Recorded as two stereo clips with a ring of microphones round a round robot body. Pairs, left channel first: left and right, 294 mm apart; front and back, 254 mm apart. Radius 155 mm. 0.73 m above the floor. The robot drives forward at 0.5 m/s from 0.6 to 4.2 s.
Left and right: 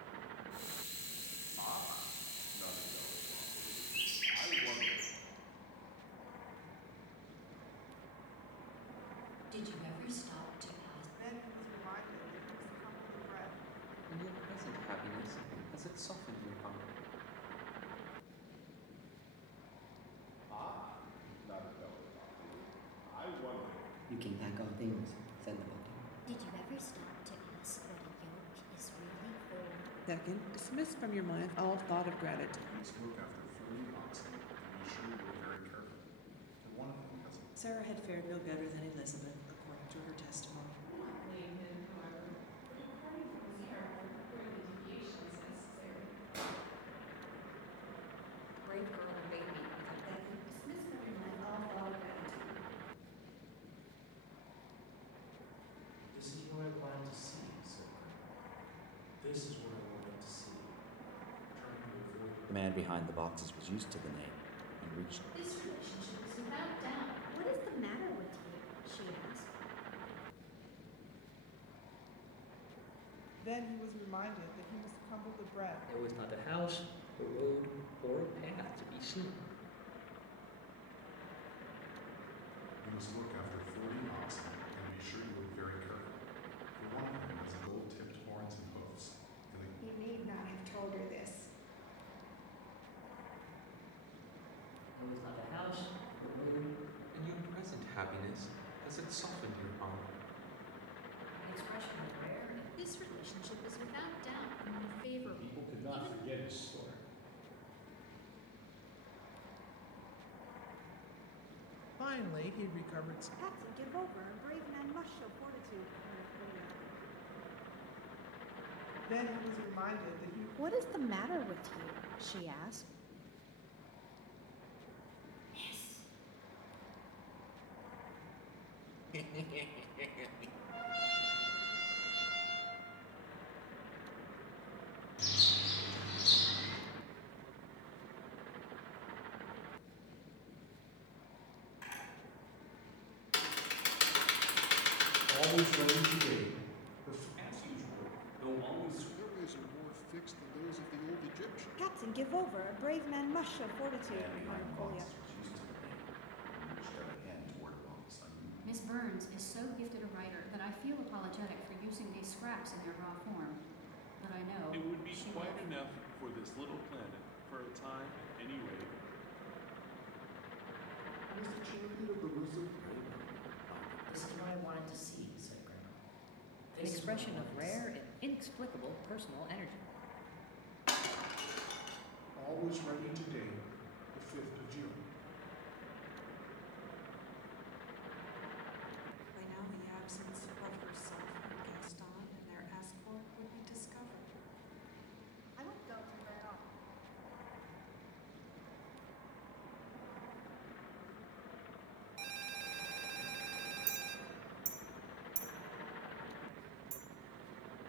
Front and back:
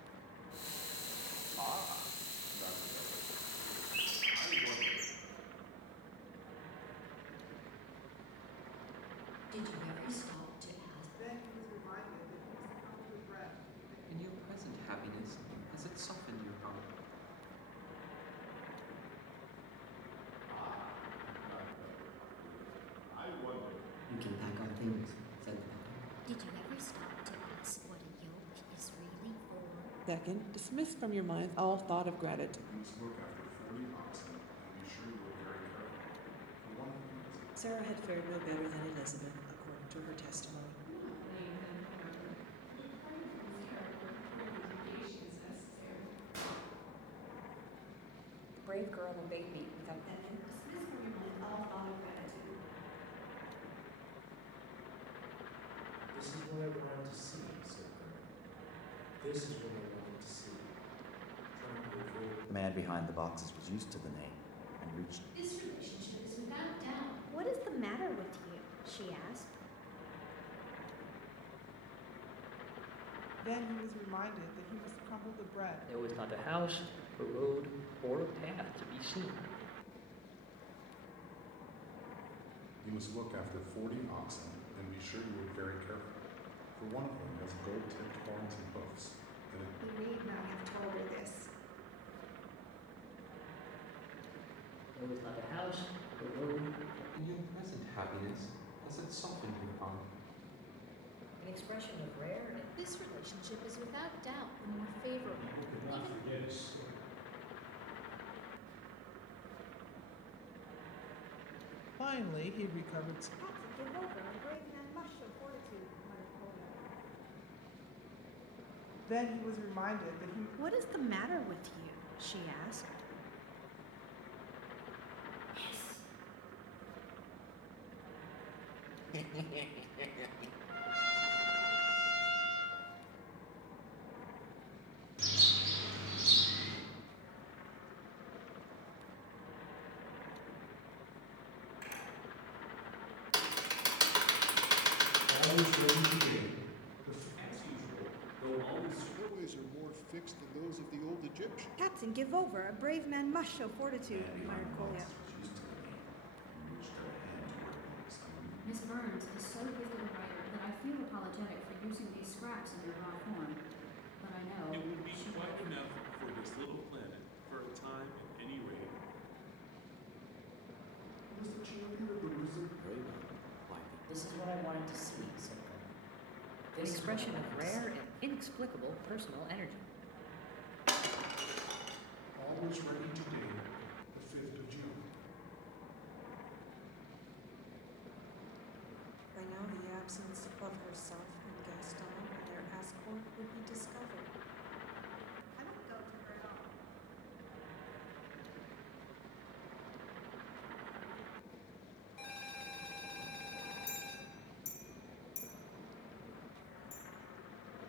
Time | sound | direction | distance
1.6 | a man speaking | 110° left | 1.1 m
3.9 | a bird | 175° left | 2 m
9.5 | a woman speaking | 130° right | 2.5 m
11.2 | a woman speaking | 80° right | 1.8 m
14.1 | a man speaking | 170° left | 1.4 m
20.5 | a man speaking | 165° left | 1.6 m
24.1 | a man speaking | 155° right | 1.6 m
26.3 | a woman speaking | 155° left | 0.9 m
30.1 | a woman speaking | 125° left | 0.5 m
32.7 | a man speaking | 80° right | 1.4 m
37.6 | a woman speaking | 135° left | 1.1 m
40.8 | a woman speaking | straight behind | 4 m
46.3 | an explosion | 150° right | 4.5 m
48.6 | a woman speaking | 100° left | 1.4 m
50.0 | a woman speaking | 150° right | 3.5 m
56.1 | a man speaking | 130° left | 3 m
62.5 | a man speaking | 55° right | 0.6 m
65.3 | a woman speaking | 175° left | 4 m
67.3 | a woman speaking | 90° left | 0.9 m
73.4 | a woman speaking | 45° left | 0.7 m
75.9 | a man speaking | 100° left | 0.9 m
82.8 | a man speaking | 115° left | 1.2 m
89.8 | a woman speaking | 145° left | 1.4 m
95.0 | a man speaking | 90° left | 2.5 m
97.1 | a man speaking | 100° right | 1.8 m
101.4 | a man speaking | 115° left | 2.5 m
102.8 | a woman speaking | 110° left | 1.2 m
105.2 | a man speaking | 165° right | 1.9 m
112.0 | a woman speaking | 60° left | 0.6 m
113.4 | a woman speaking | 80° right | 0.6 m
119.1 | a woman speaking | 80° left | 0.9 m
120.6 | a woman speaking | 165° right | 0.6 m
125.5 | whispering | 155° left | 3 m
129.1 | laughter | 65° left | 0.7 m
130.7 | a trumpet | 170° left | 4.5 m
135.2 | a bird | 145° left | 3 m
141.8 | a camera shutter | 130° left | 3.5 m
143.3 | typing on a keyboard | 115° left | 1.1 m
145.3 | a man speaking | 170° right | 2.5 m
147.4 | a man speaking | 135° right | 3 m
149.2 | a man speaking | 130° left | 0.7 m
151.8 | a woman speaking | 145° left | 0.5 m
154.1 | a man speaking | 175° left | 3 m
158.6 | a woman speaking | 80° right | 1.7 m
164.7 | a man speaking | 175° right | 1.1 m
171.3 | a man speaking | 140° right | 2.5 m
172.8 | a man speaking | 115° left | 0.9 m
174.1 | a man speaking | 105° left | 2 m
176.8 | a man speaking | 140° left | 0.8 m
180.9 | breaking glass | 125° left | 1.1 m
182.4 | a man speaking | 170° right | 2.5 m
189.3 | a woman speaking | 100° left | 1.2 m
195.6 | a woman speaking | 165° right | 1.3 m
202.2 | a ringtone | 85° right | 1.1 m
203.9 | a clink | 75° right | 1.7 m